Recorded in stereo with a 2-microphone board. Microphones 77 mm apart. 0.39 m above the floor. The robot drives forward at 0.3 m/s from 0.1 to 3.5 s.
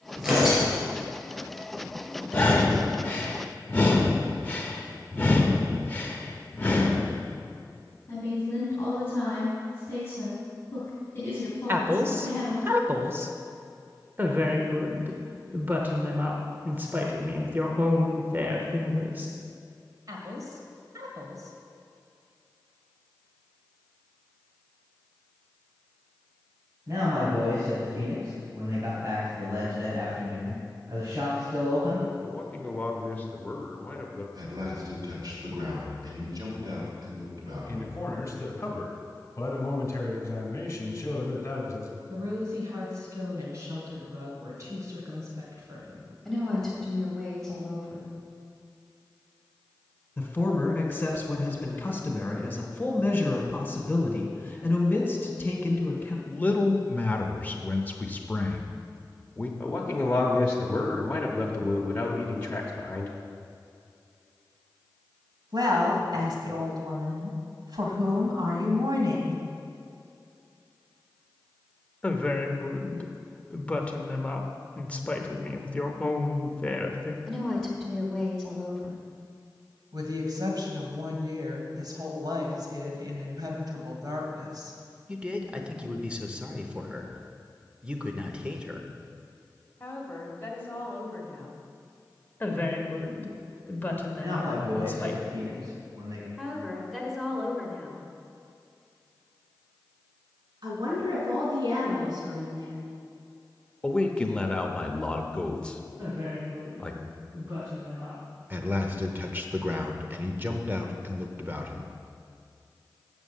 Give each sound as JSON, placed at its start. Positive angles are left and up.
{"t": 0.2, "sound": "tearing paper", "side_deg": -5, "distance_m": 3.5}
{"t": 2.3, "sound": "breathing", "side_deg": 25, "distance_m": 1.1}
{"t": 8.1, "sound": "a woman speaking", "side_deg": 30, "distance_m": 4.0}
{"t": 11.7, "sound": "a woman speaking", "side_deg": -30, "distance_m": 0.9}
{"t": 14.2, "sound": "a woman speaking", "side_deg": -25, "distance_m": 0.9}
{"t": 20.1, "sound": "a woman speaking", "side_deg": -50, "distance_m": 2.0}
{"t": 26.9, "sound": "a man speaking", "side_deg": -40, "distance_m": 2.5}
{"t": 32.2, "sound": "a man speaking", "side_deg": 25, "distance_m": 1.1}
{"t": 34.4, "sound": "a man speaking", "side_deg": -60, "distance_m": 3.0}
{"t": 37.7, "sound": "a man speaking", "side_deg": 40, "distance_m": 2.0}
{"t": 42.1, "sound": "a woman speaking", "side_deg": -40, "distance_m": 3.5}
{"t": 46.2, "sound": "a woman speaking", "side_deg": 5, "distance_m": 2.5}
{"t": 50.2, "sound": "a man speaking", "side_deg": 30, "distance_m": 1.4}
{"t": 56.3, "sound": "a man speaking", "side_deg": 25, "distance_m": 0.9}
{"t": 59.6, "sound": "a man speaking", "side_deg": 20, "distance_m": 0.9}
{"t": 65.5, "sound": "a woman speaking", "side_deg": -65, "distance_m": 2.0}
{"t": 72.0, "sound": "a woman speaking", "side_deg": 20, "distance_m": 0.8}
{"t": 77.3, "sound": "a woman speaking", "side_deg": 5, "distance_m": 1.4}
{"t": 79.9, "sound": "a woman speaking", "side_deg": -60, "distance_m": 2.0}
{"t": 85.1, "sound": "a man speaking", "side_deg": -15, "distance_m": 0.8}
{"t": 89.8, "sound": "a woman speaking", "side_deg": 25, "distance_m": 1.9}
{"t": 92.4, "sound": "a woman speaking", "side_deg": 25, "distance_m": 1.2}
{"t": 94.2, "sound": "a man speaking", "side_deg": -50, "distance_m": 3.5}
{"t": 96.4, "sound": "a woman speaking", "side_deg": -5, "distance_m": 1.7}
{"t": 100.6, "sound": "a woman speaking", "side_deg": -65, "distance_m": 4.0}
{"t": 103.8, "sound": "a man speaking", "side_deg": 15, "distance_m": 0.8}
{"t": 106.0, "sound": "a woman speaking", "side_deg": -35, "distance_m": 3.5}
{"t": 108.5, "sound": "a man speaking", "side_deg": -25, "distance_m": 0.8}